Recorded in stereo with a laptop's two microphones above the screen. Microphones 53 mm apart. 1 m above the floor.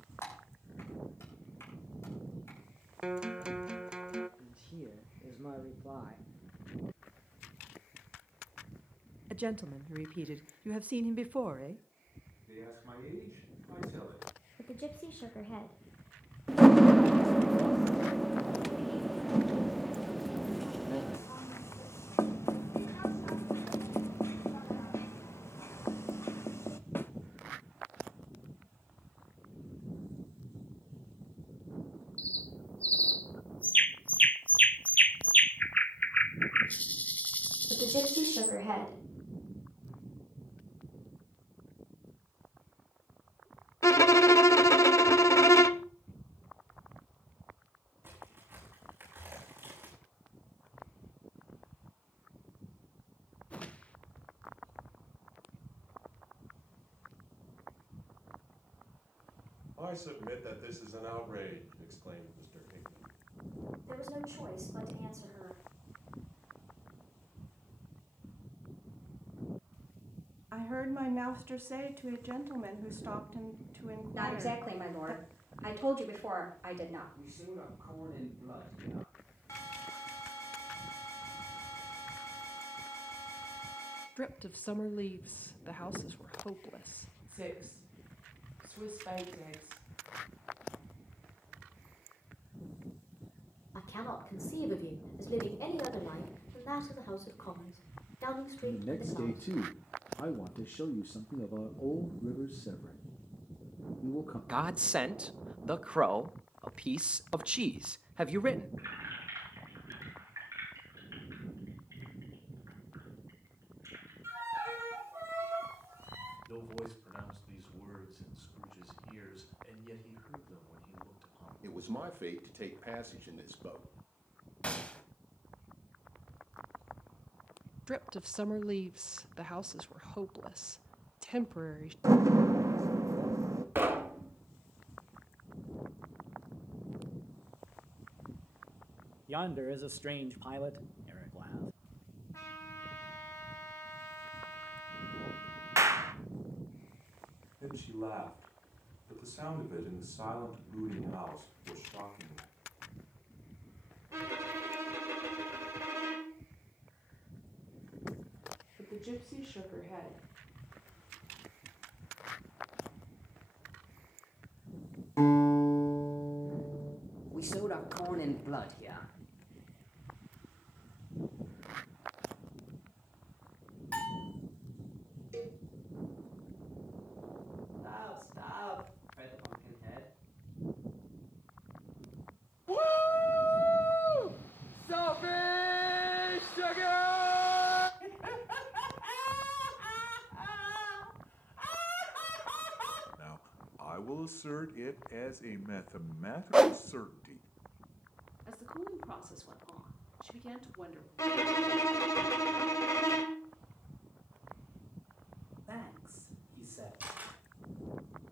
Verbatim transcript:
And here is my reply. A gentleman, he repeated. You have seen him before, eh? They ask my age, I tell it. But the gypsy shook her head. The gypsy shook her head. I submit that this is an outrage, exclaimed Mister Hickman. There was no choice but to answer her. I heard my master say to a gentleman who stopped him to inquire. Not exactly, my lord. I told you before I did not. You sold our corn and blood, you know. Stripped of summer leaves, the houses were hopeless. Six Swiss baked eggs. I cannot conceive of you as living any other life than that of the House of Commons. Downing Street. The next day, too, I want to show you something of our old River Severn. You will come. God sent the crow a piece of cheese. Have you written? No voice pronounced these words in Scrooge's ears, and yet he heard them when he looked upon them. It was my fate to take passage in this boat. Stripped of summer leaves, the houses were hopeless, temporary. Yonder is a strange pilot, Eric laughed. Then she laughed, but the sound of it in the silent, brooding house was shocking. But the gypsy shook her head. We sowed our corn in blood here. Stop, stop, cried the Pumpkinhead. Woo! Selfish sugar! Now, I will assert it as a mathematical certainty. As the cooling process went on, she began to wonder. Thanks, he said.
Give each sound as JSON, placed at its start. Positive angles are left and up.
{"t": 0.2, "sound": "typing on a keyboard", "side_deg": 55, "distance_m": 6.0}
{"t": 3.0, "sound": "a guitar", "side_deg": -20, "distance_m": 0.7}
{"t": 4.4, "sound": "a man speaking", "side_deg": -20, "distance_m": 0.9}
{"t": 9.3, "sound": "a woman speaking", "side_deg": -30, "distance_m": 0.6}
{"t": 12.5, "sound": "a man speaking", "side_deg": -75, "distance_m": 7.0}
{"t": 14.6, "sound": "a woman speaking", "side_deg": 35, "distance_m": 1.1}
{"t": 16.5, "sound": "a door slam", "side_deg": 0, "distance_m": 1.0}
{"t": 21.1, "sound": "knocking", "side_deg": 55, "distance_m": 0.7}
{"t": 26.9, "sound": "a snare drum", "side_deg": 45, "distance_m": 0.6}
{"t": 32.2, "sound": "a bird", "side_deg": 30, "distance_m": 0.7}
{"t": 37.7, "sound": "a woman speaking", "side_deg": -80, "distance_m": 7.5}
{"t": 43.8, "sound": "a violin", "side_deg": 70, "distance_m": 0.6}
{"t": 48.0, "sound": "a crack", "side_deg": -50, "distance_m": 8.0}
{"t": 53.5, "sound": "a whoosh", "side_deg": 25, "distance_m": 0.5}
{"t": 59.8, "sound": "a man speaking", "side_deg": -70, "distance_m": 4.5}
{"t": 63.9, "sound": "a woman speaking", "side_deg": -80, "distance_m": 9.0}
{"t": 70.5, "sound": "a woman speaking", "side_deg": -50, "distance_m": 2.5}
{"t": 74.1, "sound": "a woman speaking", "side_deg": -65, "distance_m": 6.5}
{"t": 77.2, "sound": "a man speaking", "side_deg": -70, "distance_m": 8.5}
{"t": 79.5, "sound": "an alarm", "side_deg": 65, "distance_m": 3.0}
{"t": 84.2, "sound": "a woman speaking", "side_deg": 35, "distance_m": 1.0}
{"t": 87.3, "sound": "a woman speaking", "side_deg": -30, "distance_m": 5.0}
{"t": 93.8, "sound": "a woman speaking", "side_deg": 70, "distance_m": 4.5}
{"t": 98.6, "sound": "a man speaking", "side_deg": 40, "distance_m": 1.5}
{"t": 104.5, "sound": "a man speaking", "side_deg": -20, "distance_m": 0.8}
{"t": 108.8, "sound": "keys jangling", "side_deg": -90, "distance_m": 8.5}
{"t": 114.2, "sound": "a violin", "side_deg": -65, "distance_m": 5.5}
{"t": 116.5, "sound": "a man speaking", "side_deg": 0, "distance_m": 4.0}
{"t": 121.6, "sound": "a man speaking", "side_deg": -50, "distance_m": 1.7}
{"t": 124.6, "sound": "a gunshot", "side_deg": 25, "distance_m": 1.6}
{"t": 127.9, "sound": "a woman speaking", "side_deg": -15, "distance_m": 0.6}
{"t": 132.0, "sound": "a door slam", "side_deg": -85, "distance_m": 0.9}
{"t": 133.8, "sound": "knocking", "side_deg": -45, "distance_m": 1.2}
{"t": 139.3, "sound": "a man speaking", "side_deg": -50, "distance_m": 0.7}
{"t": 142.3, "sound": "a trumpet", "side_deg": 70, "distance_m": 4.5}
{"t": 145.8, "sound": "a clap", "side_deg": -70, "distance_m": 0.8}
{"t": 147.6, "sound": "a man speaking", "side_deg": -75, "distance_m": 6.0}
{"t": 154.1, "sound": "a violin", "side_deg": -70, "distance_m": 4.5}
{"t": 158.8, "sound": "a woman speaking", "side_deg": -5, "distance_m": 2.5}
{"t": 165.2, "sound": "a guitar", "side_deg": 65, "distance_m": 4.5}
{"t": 167.3, "sound": "a man speaking", "side_deg": 60, "distance_m": 2.5}
{"t": 173.9, "sound": "a bell", "side_deg": 30, "distance_m": 6.0}
{"t": 175.3, "sound": "a cowbell", "side_deg": -60, "distance_m": 6.5}
{"t": 177.8, "sound": "a man speaking", "side_deg": -55, "distance_m": 9.5}
{"t": 182.7, "sound": "a shout", "side_deg": 40, "distance_m": 0.7}
{"t": 188.0, "sound": "laughter", "side_deg": 40, "distance_m": 7.5}
{"t": 193.2, "sound": "a man speaking", "side_deg": 50, "distance_m": 0.9}
{"t": 196.5, "sound": "a whoosh", "side_deg": -15, "distance_m": 0.5}
{"t": 198.5, "sound": "a woman speaking", "side_deg": -15, "distance_m": 2.5}
{"t": 201.2, "sound": "a violin", "side_deg": 80, "distance_m": 2.5}
{"t": 205.7, "sound": "a man speaking", "side_deg": -55, "distance_m": 5.5}
{"t": 207.0, "sound": "a camera shutter", "side_deg": -35, "distance_m": 6.5}